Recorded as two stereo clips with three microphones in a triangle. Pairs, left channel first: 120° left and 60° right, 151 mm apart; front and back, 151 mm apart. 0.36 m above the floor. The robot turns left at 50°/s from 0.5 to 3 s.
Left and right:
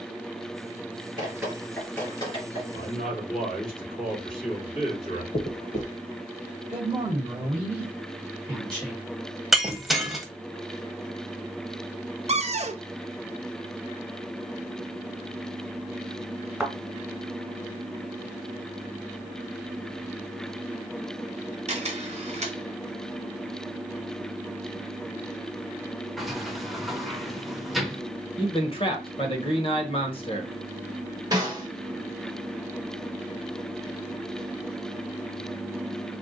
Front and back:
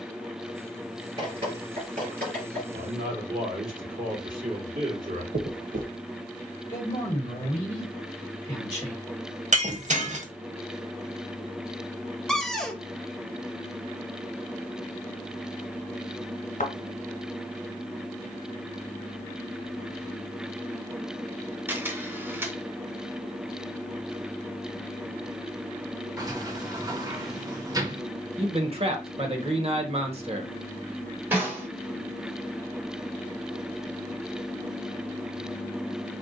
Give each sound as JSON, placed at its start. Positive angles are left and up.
{"t": 1.2, "sound": "dripping", "azimuth_deg": -125, "distance_m": 3.0}
{"t": 2.7, "sound": "a man speaking", "azimuth_deg": 180, "distance_m": 2.5}
{"t": 5.3, "sound": "a dropped coin", "azimuth_deg": 155, "distance_m": 0.6}
{"t": 6.7, "sound": "a man speaking", "azimuth_deg": 5, "distance_m": 1.3}
{"t": 9.5, "sound": "breaking glass", "azimuth_deg": -150, "distance_m": 0.7}
{"t": 12.3, "sound": "a cupboard door", "azimuth_deg": -85, "distance_m": 0.5}
{"t": 16.6, "sound": "a thud", "azimuth_deg": 35, "distance_m": 1.0}
{"t": 21.7, "sound": "a camera shutter", "azimuth_deg": -105, "distance_m": 1.0}
{"t": 26.2, "sound": "a sliding door", "azimuth_deg": -150, "distance_m": 0.6}
{"t": 28.4, "sound": "a man speaking", "azimuth_deg": 155, "distance_m": 1.0}
{"t": 31.3, "sound": "a snare drum", "azimuth_deg": -110, "distance_m": 1.3}